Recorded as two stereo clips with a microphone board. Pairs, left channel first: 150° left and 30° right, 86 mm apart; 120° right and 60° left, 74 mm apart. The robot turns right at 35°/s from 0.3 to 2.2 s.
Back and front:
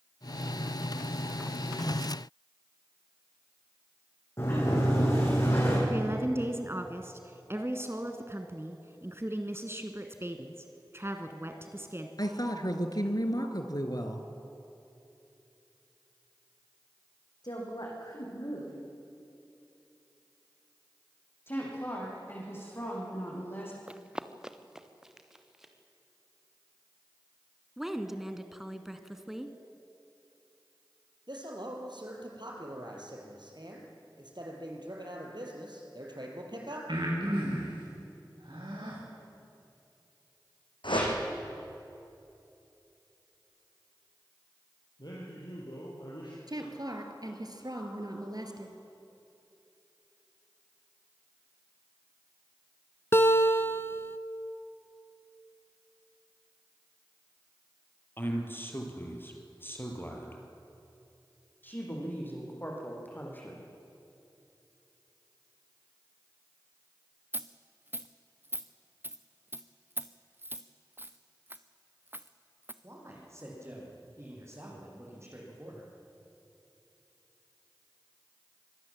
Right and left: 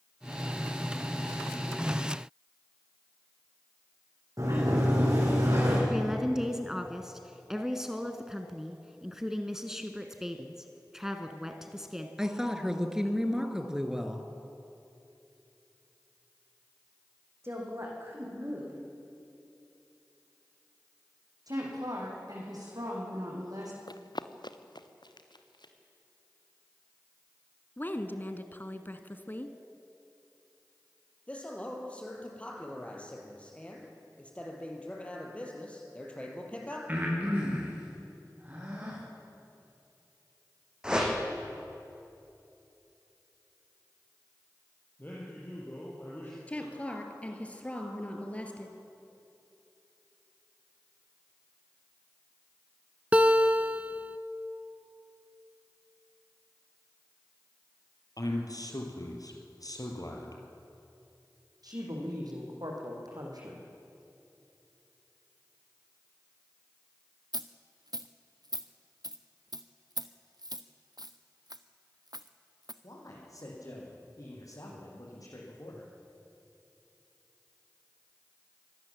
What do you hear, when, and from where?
4.4 s a sliding door: 95° left, 9.5 m
5.9 s a woman speaking: 20° right, 1.3 m
12.2 s a woman speaking: 140° left, 2 m
17.4 s a woman speaking: 115° left, 7 m
21.5 s a woman speaking: 90° left, 8 m
23.9 s running footsteps: 105° right, 0.8 m; by 25.7 s 115° right, 3.5 m
27.8 s a woman speaking: 110° right, 1.3 m
31.3 s a man speaking: 50° right, 4.5 m
36.9 s breathing: 10° right, 7 m
40.8 s a whoosh: 135° left, 4 m
45.0 s a man speaking: 175° left, 5 m
46.5 s a woman speaking: 50° right, 2.5 m
53.1 s a guitar: 115° left, 0.9 m
58.2 s a man speaking: 145° right, 3.5 m
61.6 s a woman speaking: 85° left, 6 m
67.3 s a dropped coin: 35° left, 1.0 m
72.8 s a man speaking: 85° right, 7 m